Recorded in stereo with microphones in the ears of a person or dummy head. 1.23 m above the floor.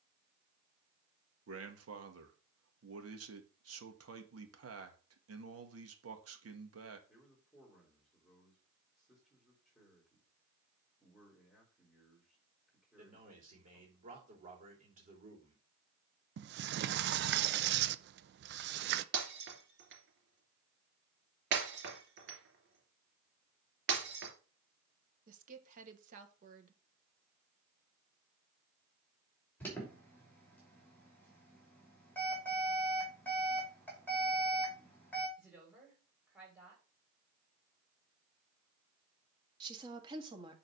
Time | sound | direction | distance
1.5 | a man speaking | 80° right | 1.6 m
7.1 | a man speaking | centre (ahead or behind) | 3.5 m
13.0 | a man speaking | 35° right (ahead or behind) | 3 m
16.4 | a sliding door | 55° right (ahead or behind) | 0.5 m
19.1 | breaking glass | 65° right (ahead or behind) | 2.5 m
25.3 | a woman speaking | 50° right (ahead or behind) | 1.3 m
29.6 | an alarm | 10° left (ahead or behind) | 3 m
35.4 | a woman speaking | 5° right (ahead or behind) | 4 m
39.6 | a woman speaking | 35° right (ahead or behind) | 1.6 m